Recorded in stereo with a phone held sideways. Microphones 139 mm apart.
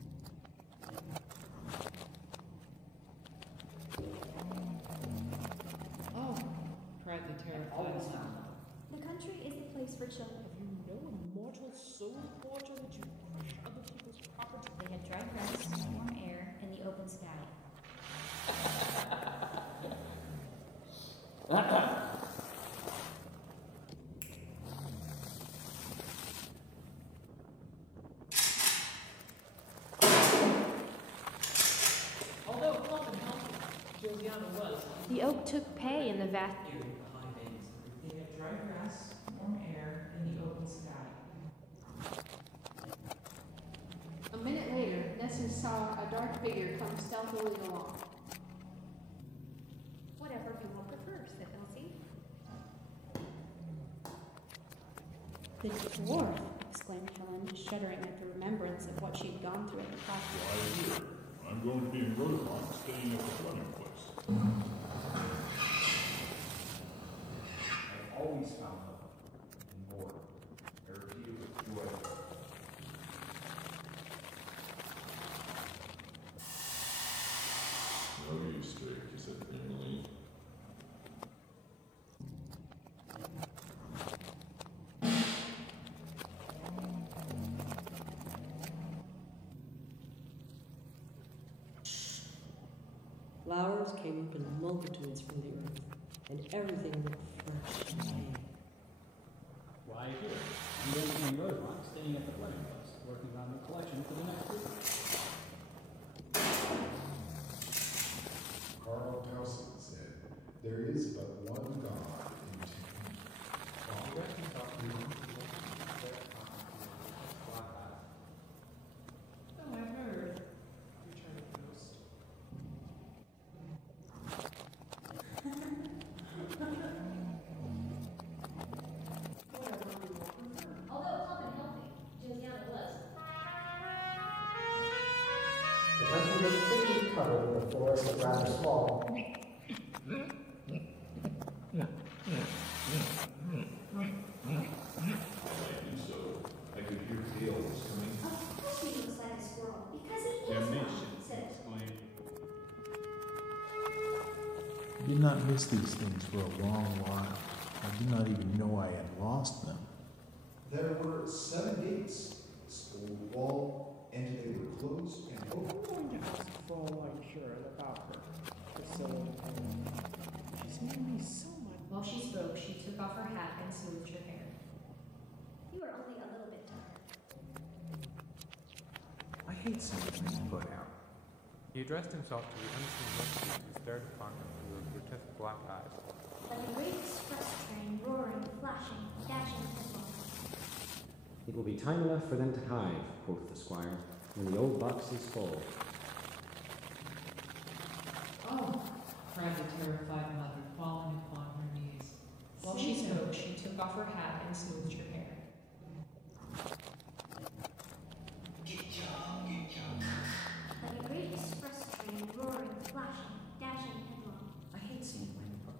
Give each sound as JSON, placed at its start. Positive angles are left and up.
{"t": 4.0, "sound": "a dropped coin", "side_deg": -10, "distance_m": 1.5}
{"t": 6.1, "sound": "a woman speaking", "side_deg": -55, "distance_m": 0.8}
{"t": 7.5, "sound": "a man speaking", "side_deg": 75, "distance_m": 1.8}
{"t": 8.9, "sound": "a woman speaking", "side_deg": 35, "distance_m": 1.0}
{"t": 10.4, "sound": "a woman speaking", "side_deg": -55, "distance_m": 0.7}
{"t": 14.8, "sound": "a woman speaking", "side_deg": 55, "distance_m": 0.8}
{"t": 18.5, "sound": "laughter", "side_deg": 50, "distance_m": 0.8}
{"t": 24.2, "sound": "a finger snap", "side_deg": 35, "distance_m": 0.8}
{"t": 28.3, "sound": "a gunshot", "side_deg": 60, "distance_m": 1.5}
{"t": 32.5, "sound": "a woman speaking", "side_deg": 5, "distance_m": 2.0}
{"t": 35.1, "sound": "a woman speaking", "side_deg": 5, "distance_m": 0.6}
{"t": 36.6, "sound": "a man speaking", "side_deg": 5, "distance_m": 3.5}
{"t": 38.0, "sound": "a woman speaking", "side_deg": -70, "distance_m": 2.0}
{"t": 44.3, "sound": "a woman speaking", "side_deg": -35, "distance_m": 0.7}
{"t": 50.2, "sound": "a woman speaking", "side_deg": 70, "distance_m": 1.0}
{"t": 53.1, "sound": "an explosion", "side_deg": 25, "distance_m": 0.9}
{"t": 55.6, "sound": "a woman speaking", "side_deg": -50, "distance_m": 0.6}
{"t": 60.3, "sound": "a man speaking", "side_deg": 60, "distance_m": 0.9}
{"t": 64.3, "sound": "a bird", "side_deg": -35, "distance_m": 1.2}
{"t": 67.9, "sound": "a man speaking", "side_deg": -65, "distance_m": 3.0}
{"t": 72.0, "sound": "a bell", "side_deg": 15, "distance_m": 1.9}
{"t": 76.4, "sound": "a hiss", "side_deg": 20, "distance_m": 1.9}
{"t": 78.2, "sound": "a man speaking", "side_deg": -40, "distance_m": 1.1}
{"t": 85.0, "sound": "a snare drum", "side_deg": -10, "distance_m": 3.0}
{"t": 91.8, "sound": "snoring", "side_deg": -50, "distance_m": 0.7}
{"t": 93.5, "sound": "a woman speaking", "side_deg": -50, "distance_m": 0.7}
{"t": 99.9, "sound": "a man speaking", "side_deg": 35, "distance_m": 0.7}
{"t": 104.8, "sound": "a gunshot", "side_deg": 20, "distance_m": 1.4}
{"t": 108.8, "sound": "a man speaking", "side_deg": 55, "distance_m": 3.0}
{"t": 114.0, "sound": "a man speaking", "side_deg": 50, "distance_m": 1.2}
{"t": 119.6, "sound": "a woman speaking", "side_deg": 85, "distance_m": 1.8}
{"t": 125.2, "sound": "laughter", "side_deg": -30, "distance_m": 3.5}
{"t": 129.5, "sound": "a woman speaking", "side_deg": -65, "distance_m": 2.5}
{"t": 130.9, "sound": "a woman speaking", "side_deg": 10, "distance_m": 3.0}
{"t": 133.2, "sound": "a trumpet", "side_deg": 25, "distance_m": 1.4}
{"t": 136.0, "sound": "a man speaking", "side_deg": 25, "distance_m": 3.0}
{"t": 139.1, "sound": "a squeak", "side_deg": 10, "distance_m": 0.6}
{"t": 145.5, "sound": "a man speaking", "side_deg": 65, "distance_m": 1.9}
{"t": 148.2, "sound": "a woman speaking", "side_deg": 25, "distance_m": 3.0}
{"t": 150.5, "sound": "a man speaking", "side_deg": 15, "distance_m": 1.6}
{"t": 152.0, "sound": "a flute", "side_deg": 0, "distance_m": 1.7}
{"t": 155.0, "sound": "a man speaking", "side_deg": 30, "distance_m": 0.6}
{"t": 160.6, "sound": "a man speaking", "side_deg": -55, "distance_m": 2.5}
{"t": 165.7, "sound": "a woman speaking", "side_deg": -85, "distance_m": 0.7}
{"t": 171.9, "sound": "a woman speaking", "side_deg": -15, "distance_m": 1.6}
{"t": 175.7, "sound": "a woman speaking", "side_deg": 35, "distance_m": 1.3}
{"t": 179.5, "sound": "a man speaking", "side_deg": 15, "distance_m": 0.6}
{"t": 181.7, "sound": "a man speaking", "side_deg": 15, "distance_m": 0.6}
{"t": 186.5, "sound": "a woman speaking", "side_deg": 20, "distance_m": 1.5}
{"t": 191.5, "sound": "a man speaking", "side_deg": -5, "distance_m": 0.7}
{"t": 198.4, "sound": "a woman speaking", "side_deg": 40, "distance_m": 1.4}
{"t": 202.6, "sound": "a woman speaking", "side_deg": 50, "distance_m": 1.4}
{"t": 208.7, "sound": "singing", "side_deg": 70, "distance_m": 2.5}
{"t": 210.8, "sound": "a woman speaking", "side_deg": 20, "distance_m": 2.0}
{"t": 214.7, "sound": "a man speaking", "side_deg": 20, "distance_m": 1.6}